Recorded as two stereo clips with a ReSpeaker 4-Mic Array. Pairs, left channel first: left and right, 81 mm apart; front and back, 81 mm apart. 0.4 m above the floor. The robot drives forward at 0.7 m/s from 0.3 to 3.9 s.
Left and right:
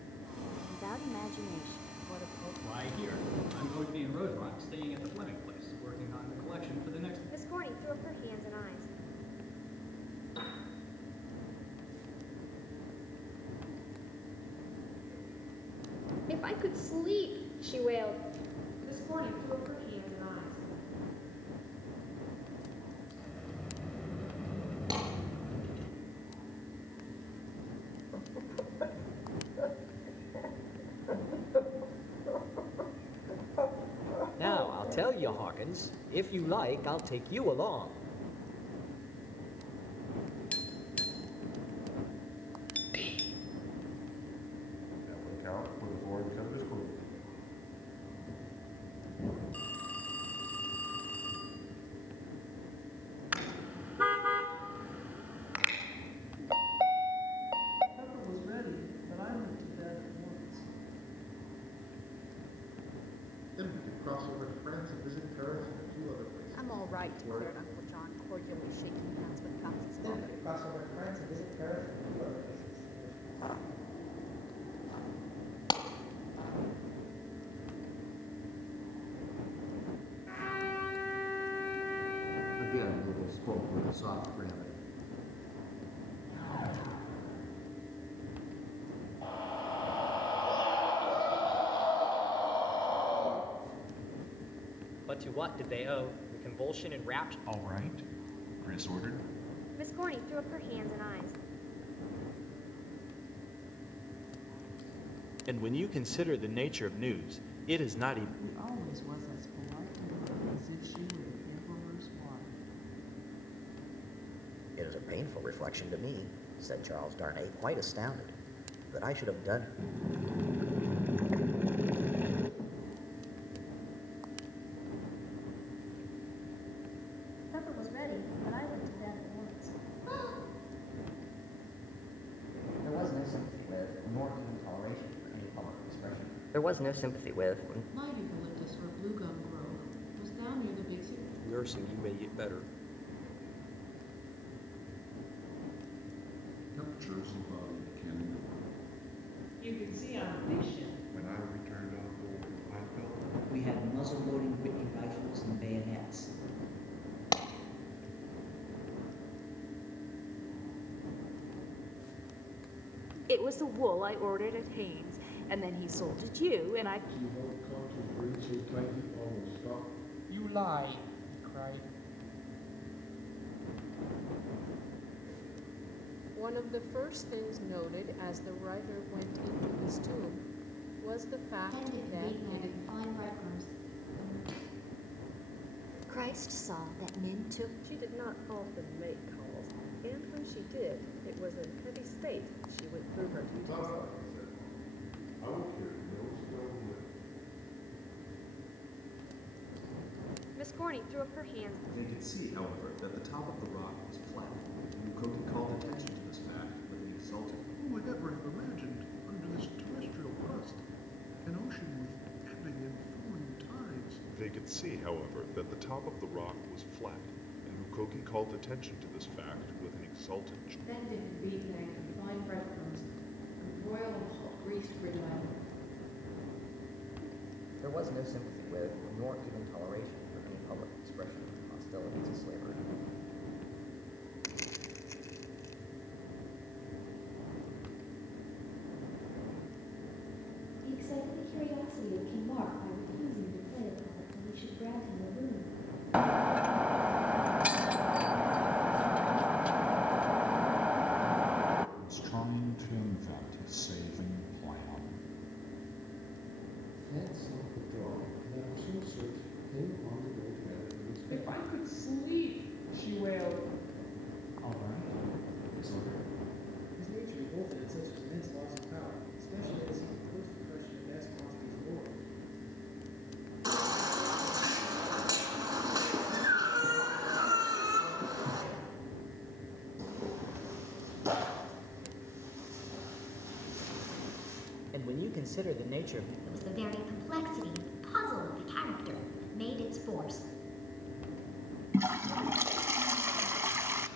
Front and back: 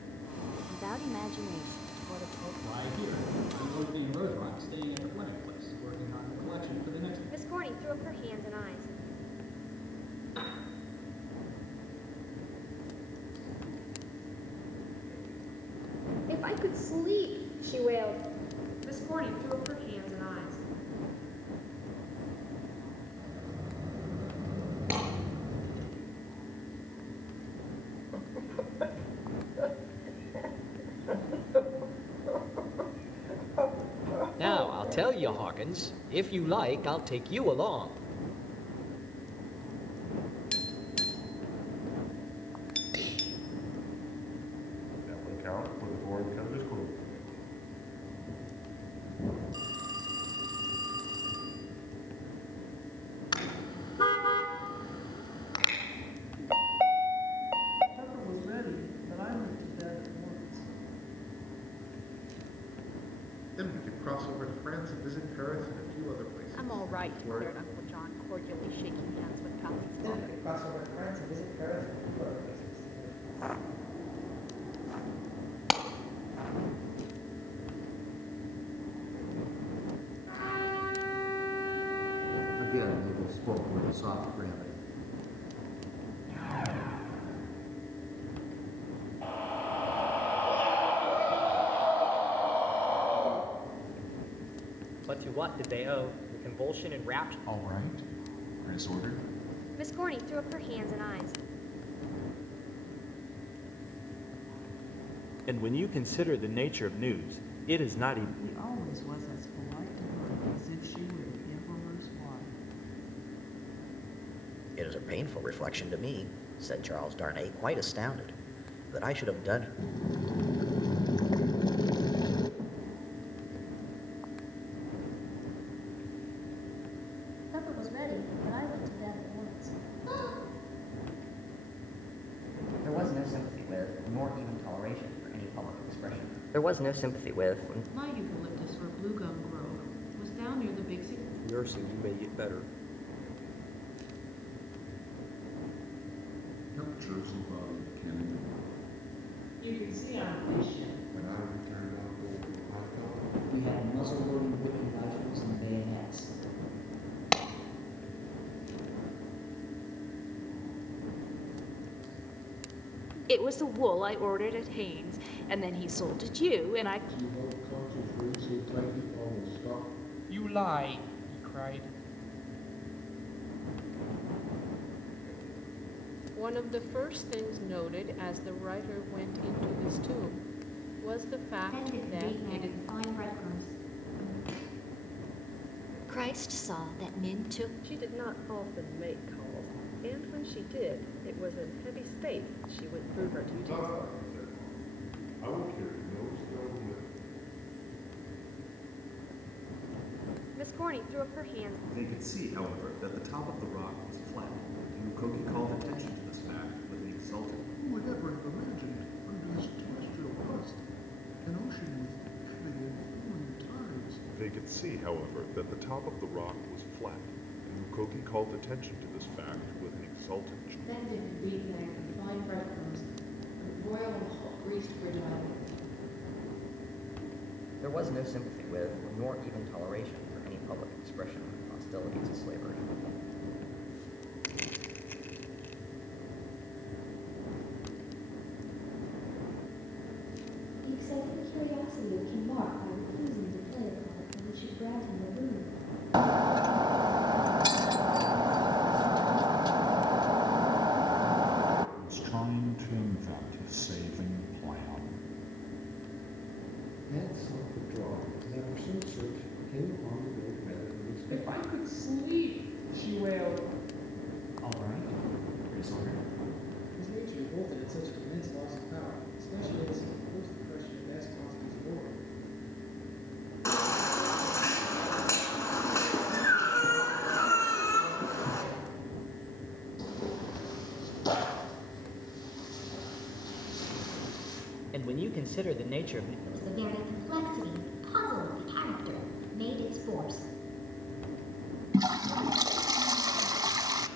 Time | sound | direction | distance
0.7 | a woman speaking | 55° left | 0.8 m
2.6 | a man speaking | 165° right | 3.5 m
7.3 | a woman speaking | 115° left | 1.1 m
10.3 | a piano | 75° left | 9 m
16.3 | a woman speaking | 160° right | 1.4 m
18.8 | a woman speaking | 85° right | 6 m
23.2 | a sliding door | 170° left | 1.9 m
24.9 | a clap | 115° right | 6.5 m
28.1 | laughter | 105° left | 1.0 m
34.4 | a man speaking | 105° left | 1.0 m
40.5 | tapping | 55° left | 1.2 m
42.9 | whispering | 160° left | 1.7 m
45.1 | a man speaking | 55° left | 2.5 m
48.0 | breathing | 25° left | 9.5 m
49.5 | a phone ringing | 160° left | 2.0 m
53.3 | a car horn | 20° right | 2.5 m
56.5 | a chime | 125° right | 0.7 m
58.0 | a woman speaking | 130° right | 3 m
63.6 | a man speaking | 90° right | 5 m
66.5 | a woman speaking | 60° left | 1.1 m
70.0 | a man speaking | 130° right | 8 m
73.2 | footsteps | 75° left | 1.5 m
75.7 | a clap | 90° left | 1.5 m
80.3 | a trumpet | 20° left | 5.5 m
82.6 | a man speaking | 135° left | 3.5 m
86.3 | a whoosh | 90° left | 1.1 m
89.2 | a scream | 65° left | 8 m
95.1 | a man speaking | 165° left | 1.4 m
97.5 | a man speaking | 10° right | 2.5 m
99.8 | a woman speaking | 100° right | 0.9 m
105.5 | a man speaking | 10° right | 0.8 m
108.4 | a woman speaking | 50° right | 2.5 m
114.8 | a man speaking | 90° right | 1.1 m
119.8 | boiling | 25° right | 1.0 m
122.6 | a thud | 140° left | 3.5 m
127.5 | a woman speaking | 145° left | 3.5 m
130.1 | a squeak | 25° left | 9 m
132.8 | a man speaking | 100° left | 2.5 m
136.5 | a man speaking | 45° left | 1.0 m
137.9 | a woman speaking | 105° right | 4.5 m
141.3 | a man speaking | 170° right | 1.1 m
146.7 | a man speaking | 135° right | 5.5 m
149.6 | a woman speaking | 20° left | 9.5 m
151.1 | a man speaking | 160° right | 6 m
153.5 | a man speaking | 5° left | 6.5 m
157.3 | a clap | 80° left | 1.3 m
163.3 | a woman speaking | 80° right | 0.9 m
167.1 | a man speaking | 25° left | 6 m
170.3 | a woman speaking | 90° right | 1.8 m
176.4 | a woman speaking | 115° right | 1.2 m
181.7 | a woman speaking | 65° right | 5 m
184.5 | chopping | 70° right | 5.5 m
186.1 | a woman speaking | 85° right | 1.2 m
187.8 | a woman speaking | 120° right | 1.1 m
193.7 | a man speaking | 65° left | 9.5 m
200.6 | a woman speaking | 150° left | 0.9 m
201.9 | a man speaking | 130° left | 5 m
207.8 | a man speaking | 10° left | 4 m
214.3 | a man speaking | 165° right | 1.2 m
220.9 | a woman speaking | 35° left | 7 m
227.8 | a man speaking | 95° right | 1.6 m
234.4 | crushing | 55° left | 0.6 m
240.8 | a woman speaking | 30° left | 8.5 m
246.1 | breaking glass | 160° right | 0.7 m
252.0 | a man speaking | 130° left | 2.5 m
257.1 | a man speaking | 75° right | 8 m
261.3 | a woman speaking | 135° left | 2.5 m
264.6 | a man speaking | 85° left | 3.5 m
267.0 | a man speaking | 40° right | 5.5 m
273.6 | a baby crying | 50° right | 3 m
280.0 | tearing paper | 30° right | 5.5 m
284.9 | a man speaking | 65° right | 1.3 m
286.4 | a woman speaking | straight behind | 6 m
291.9 | a toilet flushing | 145° right | 0.9 m